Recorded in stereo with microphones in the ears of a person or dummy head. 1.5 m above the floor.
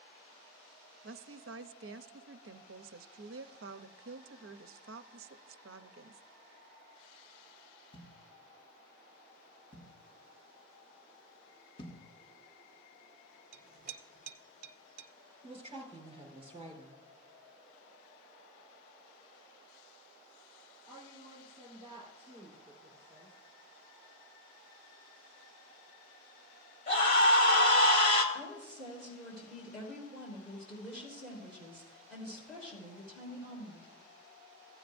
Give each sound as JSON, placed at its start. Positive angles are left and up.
{"t": 1.0, "sound": "a woman speaking", "side_deg": -70, "distance_m": 0.6}
{"t": 7.9, "sound": "a thud", "side_deg": 30, "distance_m": 1.9}
{"t": 13.5, "sound": "a clink", "side_deg": -50, "distance_m": 0.7}
{"t": 15.4, "sound": "a woman speaking", "side_deg": -25, "distance_m": 4.0}
{"t": 20.9, "sound": "a woman speaking", "side_deg": -30, "distance_m": 3.5}
{"t": 26.9, "sound": "a scream", "side_deg": 40, "distance_m": 4.0}
{"t": 28.3, "sound": "a woman speaking", "side_deg": 5, "distance_m": 5.5}